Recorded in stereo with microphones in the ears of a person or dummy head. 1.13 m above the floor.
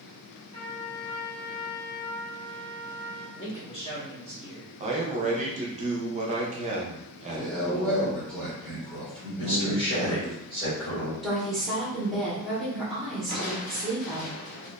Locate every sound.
0.5 s a trumpet: 40° left (ahead or behind), 1.3 m
3.4 s a man speaking: 30° left (ahead or behind), 1.4 m
4.8 s a man speaking: 30° right (ahead or behind), 0.6 m
7.3 s a man speaking: 5° left (ahead or behind), 1.2 m
9.4 s a man speaking: 25° left (ahead or behind), 1.6 m
11.2 s a woman speaking: centre (ahead or behind), 0.9 m
13.3 s crushing: 50° left (ahead or behind), 0.6 m